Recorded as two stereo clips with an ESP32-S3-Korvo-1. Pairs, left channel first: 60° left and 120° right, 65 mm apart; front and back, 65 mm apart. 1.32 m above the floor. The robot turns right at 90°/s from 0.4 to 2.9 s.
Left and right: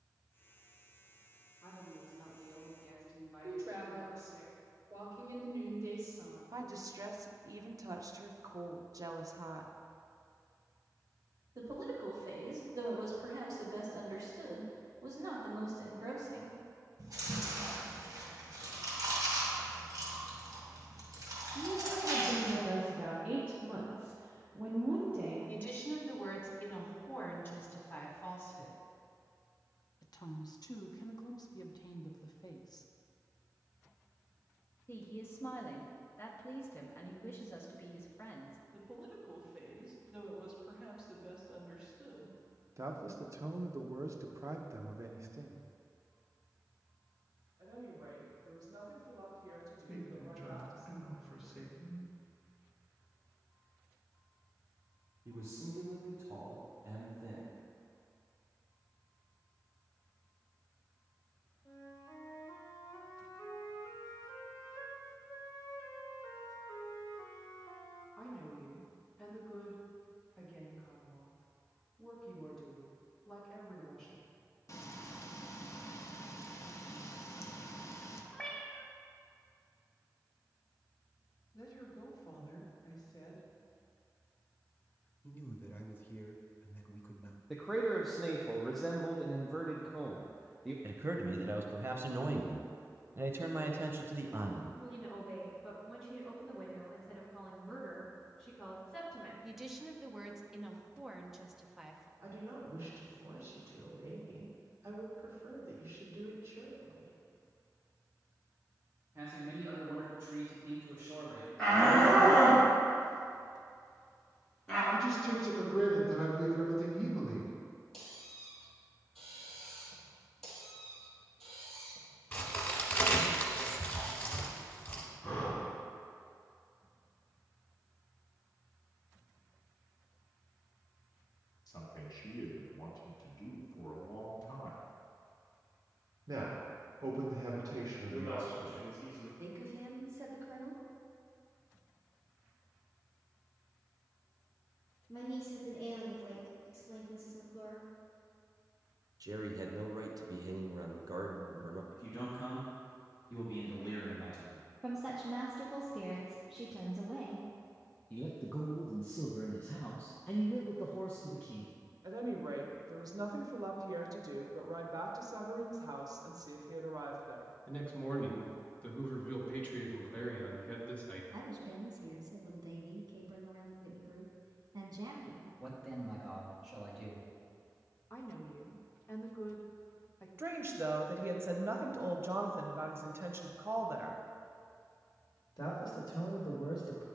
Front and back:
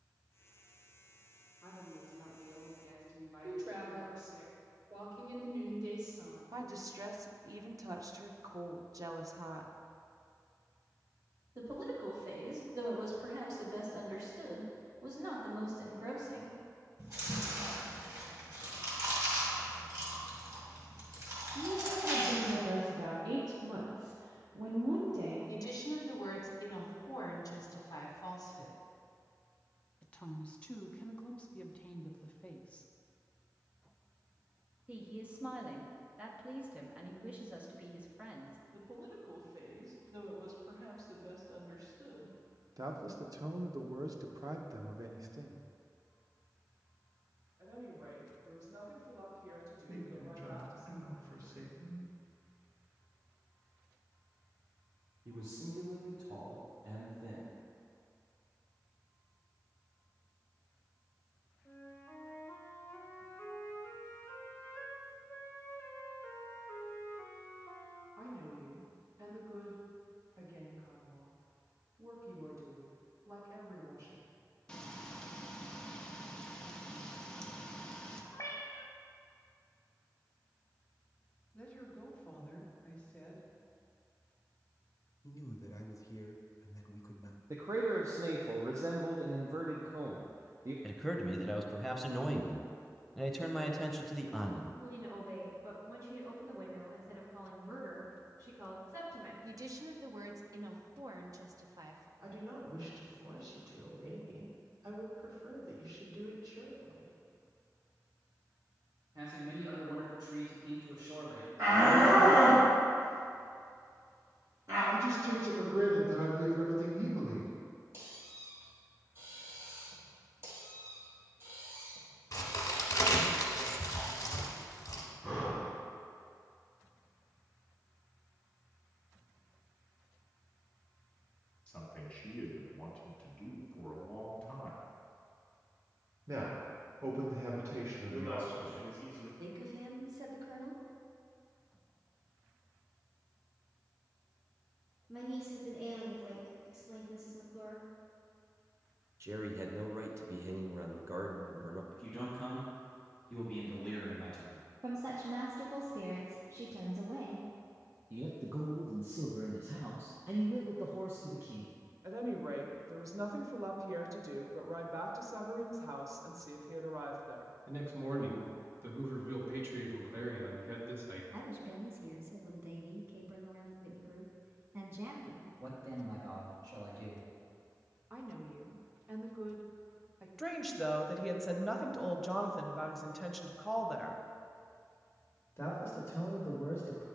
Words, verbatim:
We traveled upstairs, walking in the noonday sun. My distress even touched her cold, jealous heart. The political phase, though it was perhaps the best understood, was not the most engrossing. Mila had been with us about eight months when one day the addition of the words in a horn justified falsehood. At times, too, can a glimpse be obtained of the face. See, he is smiling. That pleased him, and he wishes us to be his friends. The political phase, though it was perhaps the best understood. Doubtless the tone of the words deprived them of any sting. At any rate, there was nothing for Lapierre to do but run back to and unforsaken. He was singularly tall and thin. I know you, and the good, again Conwell, work you are doing, like every Russian. Let her go, father, I said. He knew that I was here and that we could not. The crater of Snæfell resembled an inverted cone. The... It occurred to me that I was perhaps annoying him, and I turned my attention to the awning. Helena obeyed, but when she had opened the window, instead of calling murder, she called septime. The addition of the words in a horn justified. I do not wish to force you to obey me. I would prefer that you should do it cheerfully. Passing many other wonderful trees, he came to a shoreline. I just take it for granted that I believe everything you believe. Something she had been wanting to do for a long time. Now, open the habitation of the, the offspring. Is easily... Think of him, said the colonel. My niece has been ailing of late, explained Missus McClure. Jerry had no right to be hanging around the garden when Murdoch... If you don't come, he will be in delirium by tonight. From such masterful spirits, she turns away. He left the gold and silver in his house, and he went with the horse to the king. At any rate, there was nothing for Lapierre to do but ride back to Savareen's house and see if he had arrived there. The next morning, the Hooverville Patriot and Clarion had this idea. I wish Ben was here, said little Davy, capering around the Whitney group. And Jackie. What then, my God, shall I do? I know you, and the good... Strange, though, that he had said nothing to old Jonathan about his intention to call there. Doubtless the tone of the words to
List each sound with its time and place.
1.6 s a woman speaking: 35° left, 2 m; by 4.4 s 150° left, 2 m
3.4 s a woman speaking: 165° right, 2 m
6.5 s a woman speaking: 150° right, 0.6 m
11.6 s a woman speaking: 150° right, 1.8 m
17.0 s chewing: 150° right, 2 m
21.6 s a woman speaking: 170° left, 0.8 m
25.5 s a woman speaking: straight ahead, 0.9 m
30.0 s a woman speaking: 70° left, 0.6 m
34.9 s a woman speaking: 110° left, 0.9 m
38.7 s a woman speaking: 165° left, 1.1 m
42.8 s a man speaking: 160° right, 0.6 m
47.6 s a woman speaking: 150° right, 2.0 m
49.9 s a man speaking: 155° left, 1.9 m
55.2 s a man speaking: 170° right, 1.2 m
61.6 s a flute: 60° left, 0.7 m
68.2 s a woman speaking: 145° left, 1.5 m
74.7 s frying: 75° left, 0.6 m
78.3 s a cat meowing: 15° right, 0.7 m
81.5 s a woman speaking: 70° left, 1.2 m
85.2 s a man speaking: 10° left, 0.7 m
87.5 s a man speaking: 150° left, 0.5 m
90.8 s a man speaking: 85° right, 0.6 m
94.8 s a woman speaking: 145° left, 1.8 m
99.4 s a woman speaking: 155° left, 0.7 m
102.2 s a woman speaking: 175° right, 2.5 m
109.2 s a man speaking: 175° right, 1.4 m
111.6 s a shout: 140° left, 1.9 m
114.9 s a man speaking: 145° left, 1.7 m
117.9 s a squeak: 145° left, 2 m
122.3 s a crack: straight ahead, 1.1 m
125.2 s breathing: 110° left, 1.6 m
131.7 s a man speaking: 75° left, 1.3 m
136.3 s a man speaking: 140° right, 0.7 m
138.1 s a man speaking: 120° left, 1.2 m
139.4 s a woman speaking: 170° right, 1.2 m
145.1 s a woman speaking: 100° left, 2 m
149.2 s a man speaking: 135° right, 0.8 m
151.9 s a man speaking: 90° left, 1.7 m
154.8 s a woman speaking: 155° left, 0.7 m
158.1 s a man speaking: 125° left, 0.6 m
162.0 s a woman speaking: 140° right, 0.9 m
167.7 s a man speaking: 130° left, 1.2 m
171.3 s a woman speaking: 125° right, 1.2 m
175.6 s a man speaking: 155° left, 1.7 m
178.1 s a woman speaking: 115° left, 0.9 m
180.4 s a woman speaking: 85° right, 0.6 m
185.6 s a man speaking: 65° left, 0.9 m